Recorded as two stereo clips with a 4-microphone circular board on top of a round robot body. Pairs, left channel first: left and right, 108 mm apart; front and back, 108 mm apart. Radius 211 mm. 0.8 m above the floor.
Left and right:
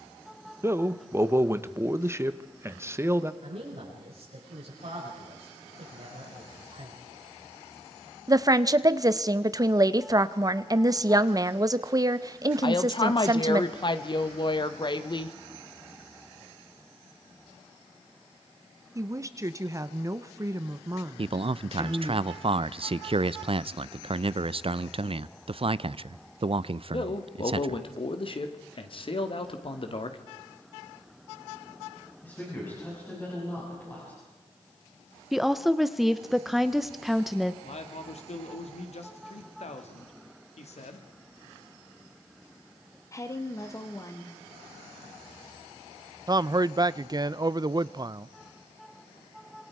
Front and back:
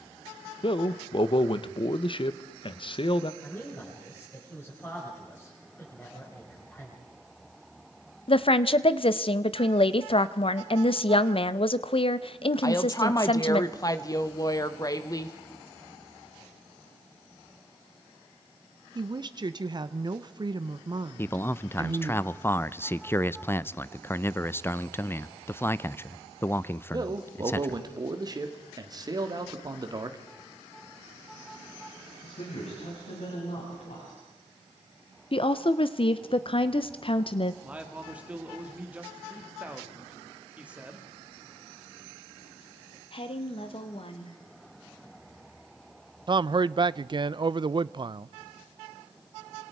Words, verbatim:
So Lobo went aboard the ship and sailed out. I mean by this that he was a father to us, if that were anything kind. The friendship existing between Lady Throckmorton and this young man was a queer, inconsistent I'll try my sentiment. Dear, replied the old lawyer gravely. He wished her to have no freedom of mind. People oftentimes mm. travel far to see curious plants like the carnivorous Darlingtonia, the flycatcher, the walking fern, so, et cetera. Lobo went aboard the ship and sailed out upon the dark. He also received the kindest countenance. My father still owes me just three thousand, he said. Heading level one. Tom hurried back again over the woodpile.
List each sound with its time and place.
0.6 s a man speaking: 25° right, 1.2 m
3.4 s a man speaking: 70° right, 6 m
8.3 s a woman speaking: 35° right, 0.9 m
12.6 s a woman speaking: 50° left, 1.3 m
18.9 s a woman speaking: 145° right, 1.1 m
21.2 s a man speaking: 65° right, 0.6 m
26.9 s a man speaking: 125° left, 2 m
32.2 s a woman speaking: 15° left, 7 m
35.3 s a woman speaking: straight ahead, 1.0 m
37.6 s a man speaking: 100° left, 2 m
43.1 s a woman speaking: 30° left, 2 m
46.3 s a man speaking: 140° right, 0.5 m